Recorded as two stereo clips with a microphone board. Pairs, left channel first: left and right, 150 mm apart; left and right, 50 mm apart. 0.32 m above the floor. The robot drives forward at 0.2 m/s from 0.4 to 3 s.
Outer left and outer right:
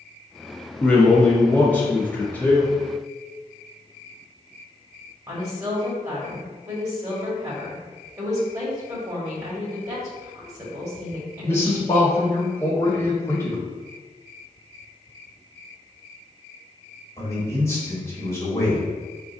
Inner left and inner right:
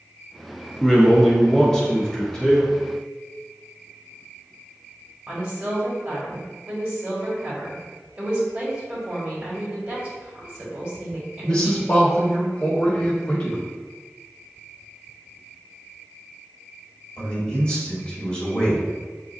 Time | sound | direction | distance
0.8 | a man speaking | 10° left (ahead or behind) | 1.3 m
5.3 | a woman speaking | 20° right (ahead or behind) | 1.5 m
11.4 | a man speaking | 15° left (ahead or behind) | 1.3 m
17.2 | a man speaking | 20° left (ahead or behind) | 1.5 m